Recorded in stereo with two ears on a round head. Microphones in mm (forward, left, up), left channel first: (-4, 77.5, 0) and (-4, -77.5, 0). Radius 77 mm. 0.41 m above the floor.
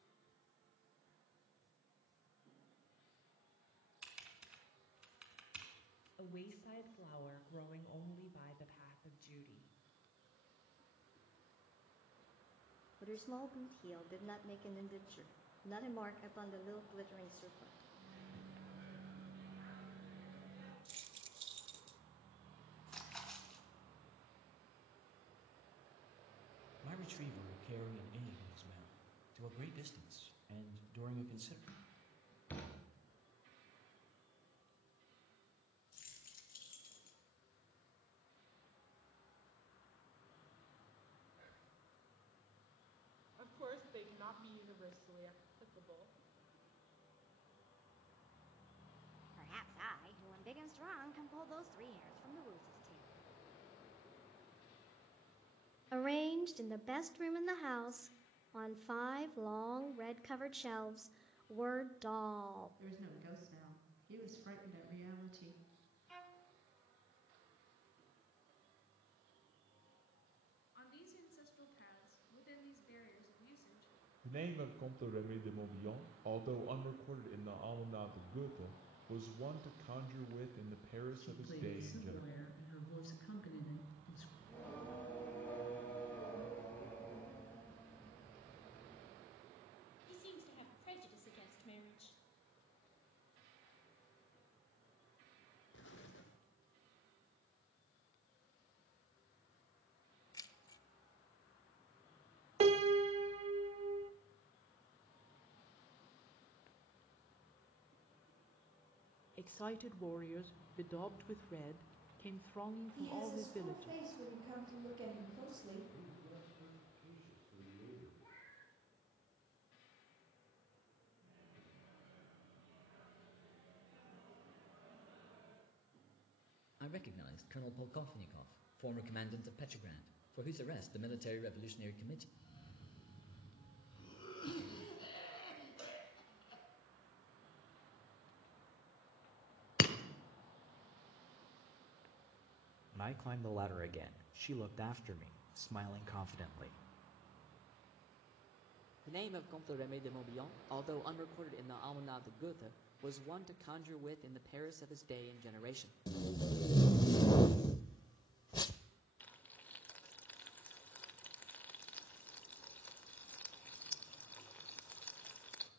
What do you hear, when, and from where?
4.0 s typing on a keyboard: 5° right (ahead or behind), 4 m
6.2 s a woman speaking: 55° left (ahead or behind), 1.6 m
13.0 s a woman speaking: 10° left (ahead or behind), 1.2 m
18.0 s a microwave: 60° right (ahead or behind), 5.5 m
20.9 s keys jangling: 30° right (ahead or behind), 0.8 m
22.9 s a splash: 5° left (ahead or behind), 3 m
26.8 s a man speaking: 40° right (ahead or behind), 2.0 m
31.7 s a door slam: 10° left (ahead or behind), 4 m
35.9 s keys jangling: 55° left (ahead or behind), 2.5 m
41.4 s whispering: 50° right (ahead or behind), 2 m
43.4 s a woman speaking: 25° right (ahead or behind), 1.8 m
49.4 s a woman speaking: 5° right (ahead or behind), 0.8 m
55.9 s a woman speaking: centre (ahead or behind), 0.9 m
62.8 s a woman speaking: 65° right (ahead or behind), 3.5 m
66.1 s a violin: centre (ahead or behind), 1.6 m
70.8 s a woman speaking: 65° left (ahead or behind), 3 m
74.2 s a man speaking: 45° right (ahead or behind), 1.4 m
81.2 s a woman speaking: 80° left, 5 m
84.4 s singing: 10° left (ahead or behind), 4.5 m
90.1 s a woman speaking: 35° left (ahead or behind), 2 m
95.7 s an explosion: 80° left, 2.5 m
100.3 s keys jangling: 20° left (ahead or behind), 0.8 m
102.6 s a piano: 35° right (ahead or behind), 1.0 m
109.4 s a woman speaking: 10° left (ahead or behind), 0.9 m
113.0 s a woman speaking: 25° right (ahead or behind), 8 m
115.9 s a man speaking: 35° right (ahead or behind), 8 m
118.2 s a cat meowing: 15° left (ahead or behind), 4.5 m
121.2 s a microwave: 75° right (ahead or behind), 8 m
126.8 s a man speaking: 50° left (ahead or behind), 1.3 m
132.4 s a cough: 30° left (ahead or behind), 3.5 m
135.8 s a cowbell: 5° right (ahead or behind), 3.5 m
139.8 s breaking glass: 55° left (ahead or behind), 1.1 m
142.9 s a man speaking: 15° right (ahead or behind), 1.0 m
149.1 s a man speaking: 20° right (ahead or behind), 0.9 m
156.1 s tape being pulled: 25° left (ahead or behind), 0.5 m
159.2 s frying: 10° left (ahead or behind), 0.7 m